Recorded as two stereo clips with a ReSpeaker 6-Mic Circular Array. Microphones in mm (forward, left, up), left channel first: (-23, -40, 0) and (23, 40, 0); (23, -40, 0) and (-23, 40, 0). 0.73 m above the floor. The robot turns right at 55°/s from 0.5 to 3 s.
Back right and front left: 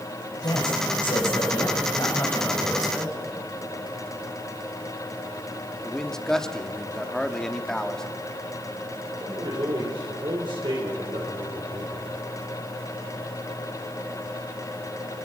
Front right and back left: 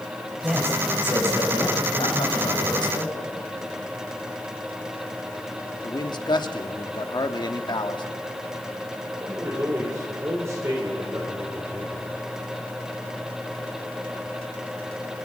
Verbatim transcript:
The wind's gusty, we've got hardly any ballast. There's always one state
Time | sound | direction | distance
0.4 | a man speaking | 155° right | 4.5 m
5.8 | a man speaking | 35° right | 1.2 m
9.2 | a man speaking | 65° left | 3 m